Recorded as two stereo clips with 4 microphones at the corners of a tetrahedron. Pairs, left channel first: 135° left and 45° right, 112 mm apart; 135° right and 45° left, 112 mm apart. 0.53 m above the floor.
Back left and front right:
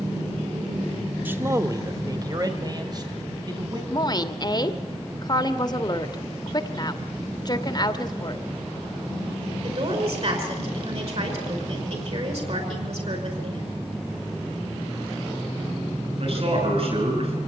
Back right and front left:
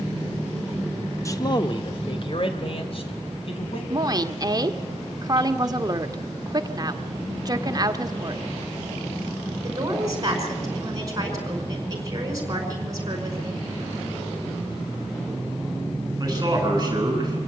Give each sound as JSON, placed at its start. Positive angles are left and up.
{"t": 1.2, "sound": "a man speaking", "azimuth_deg": -100, "distance_m": 0.9}
{"t": 3.9, "sound": "a woman speaking", "azimuth_deg": 95, "distance_m": 1.3}
{"t": 9.6, "sound": "a woman speaking", "azimuth_deg": -15, "distance_m": 5.5}
{"t": 16.2, "sound": "a man speaking", "azimuth_deg": -15, "distance_m": 7.0}